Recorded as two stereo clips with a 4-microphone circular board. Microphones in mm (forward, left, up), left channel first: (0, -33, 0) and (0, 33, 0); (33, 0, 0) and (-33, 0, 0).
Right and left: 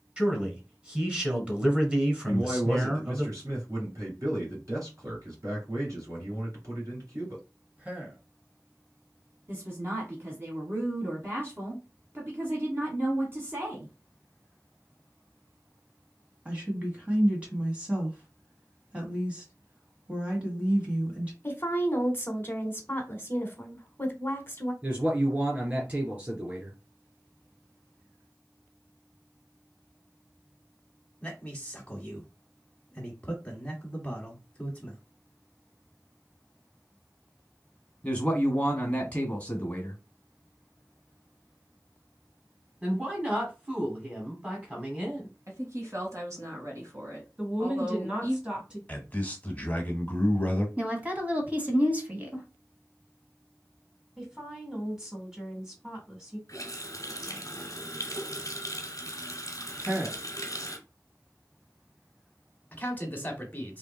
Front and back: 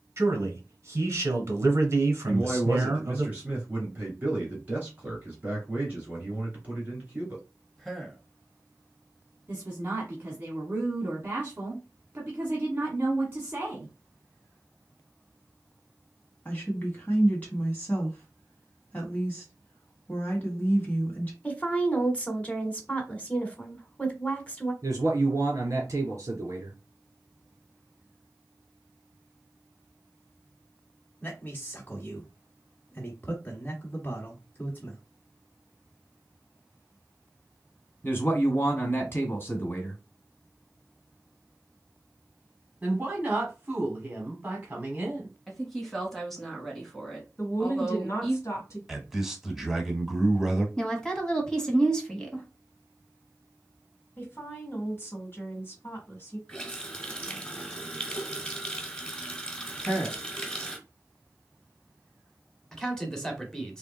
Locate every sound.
0.2 s a man speaking: 155° left, 1.6 m
2.3 s a man speaking: 120° left, 3 m
7.8 s a man speaking: 80° left, 1.0 m
9.5 s a woman speaking: 130° left, 1.4 m
16.4 s a woman speaking: 35° left, 1.5 m
21.4 s a woman speaking: 55° right, 1.2 m
24.8 s a man speaking: 155° left, 2.5 m
31.2 s a man speaking: 30° right, 1.2 m
38.0 s a man speaking: 30° right, 1.5 m
42.8 s a woman speaking: 140° left, 1.5 m
45.5 s a woman speaking: 85° left, 1.7 m
47.4 s a woman speaking: 20° left, 2.5 m
48.9 s a man speaking: 105° right, 1.1 m
50.8 s a woman speaking: 65° left, 1.2 m
54.2 s a woman speaking: 15° left, 1.8 m
56.5 s a running tap: 70° right, 1.2 m
59.8 s a man speaking: 45° left, 1.6 m
62.7 s a man speaking: 70° right, 1.3 m